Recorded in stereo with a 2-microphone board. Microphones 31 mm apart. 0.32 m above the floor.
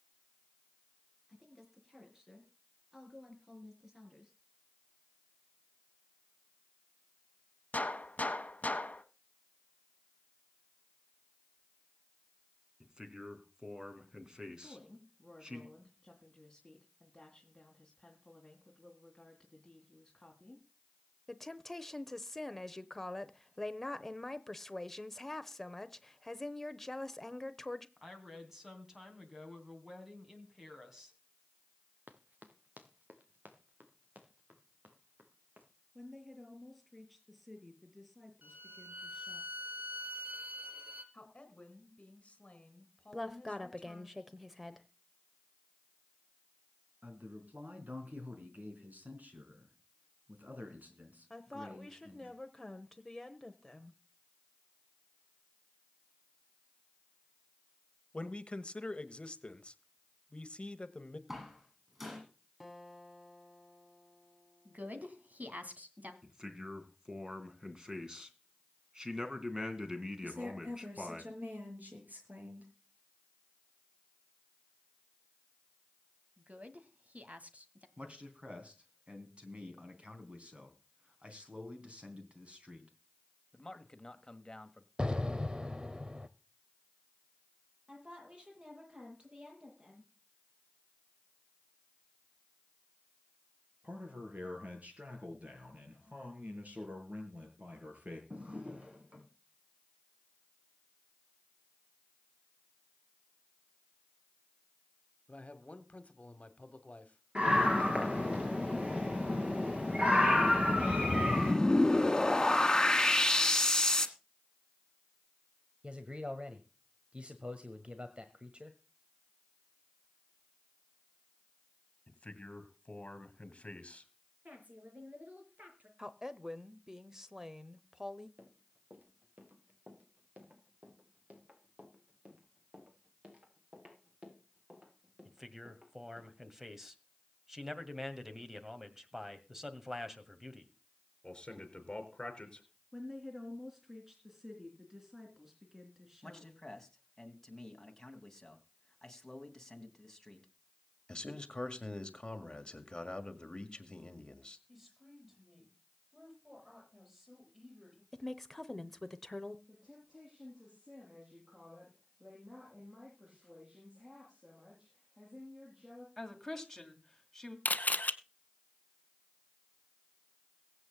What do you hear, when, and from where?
1.3 s a woman speaking: 10° right (ahead or behind), 5 m
7.7 s a gunshot: 55° left (ahead or behind), 1.2 m
12.8 s a man speaking: 25° right (ahead or behind), 3 m
14.6 s a woman speaking: 15° left (ahead or behind), 3.5 m
21.3 s a woman speaking: 10° left (ahead or behind), 0.9 m
28.0 s a woman speaking: 15° right (ahead or behind), 3 m
32.1 s running footsteps: 80° right, 1.4 m; by 35.6 s 90° right, 6 m
36.0 s a woman speaking: centre (ahead or behind), 6 m
38.4 s a violin: 75° right (ahead or behind), 2.5 m
41.1 s a woman speaking: 35° left (ahead or behind), 3 m
43.1 s a woman speaking: 5° right (ahead or behind), 0.9 m
47.0 s a man speaking: 65° right (ahead or behind), 4 m
51.3 s a woman speaking: 5° left (ahead or behind), 1.1 m
58.1 s a man speaking: 35° left (ahead or behind), 1.2 m
61.3 s a door slam: 10° right (ahead or behind), 9 m
62.6 s a guitar: centre (ahead or behind), 1.5 m
64.7 s a woman speaking: 60° right (ahead or behind), 2.5 m
66.2 s a man speaking: 20° right (ahead or behind), 2.5 m
70.2 s a woman speaking: 75° right (ahead or behind), 6 m
76.4 s a woman speaking: 55° right (ahead or behind), 1.7 m
78.0 s a man speaking: 40° right (ahead or behind), 3 m
83.5 s a man speaking: 25° left (ahead or behind), 1.4 m
85.0 s an explosion: 30° right (ahead or behind), 0.8 m
87.9 s a woman speaking: 35° right (ahead or behind), 7.5 m
93.8 s a man speaking: 55° right (ahead or behind), 6 m
98.3 s a drawer: 45° right (ahead or behind), 3.5 m
105.3 s a man speaking: 50° left (ahead or behind), 1.4 m
107.3 s a scream: 30° right (ahead or behind), 5 m
110.5 s a whoosh: 20° left (ahead or behind), 1.6 m
115.8 s a man speaking: 40° right (ahead or behind), 1.3 m
122.1 s a man speaking: 40° left (ahead or behind), 2.5 m
124.5 s a woman speaking: 70° right (ahead or behind), 5 m
126.0 s a woman speaking: 15° right (ahead or behind), 0.9 m
128.4 s running footsteps: 75° right (ahead or behind), 3.5 m; by 136.2 s 35° right (ahead or behind), 6 m
135.2 s a man speaking: 10° right (ahead or behind), 1.7 m
141.2 s a man speaking: 25° left (ahead or behind), 4 m
142.9 s a woman speaking: 10° right (ahead or behind), 3 m
146.2 s a man speaking: 10° left (ahead or behind), 2.5 m
151.1 s a man speaking: 30° left (ahead or behind), 1.9 m
154.7 s a woman speaking: 15° right (ahead or behind), 9 m
158.1 s a woman speaking: 5° left (ahead or behind), 0.8 m
159.7 s a woman speaking: 30° right (ahead or behind), 8.5 m
166.2 s a woman speaking: 5° left (ahead or behind), 2.5 m
167.7 s a camera shutter: 70° left (ahead or behind), 0.8 m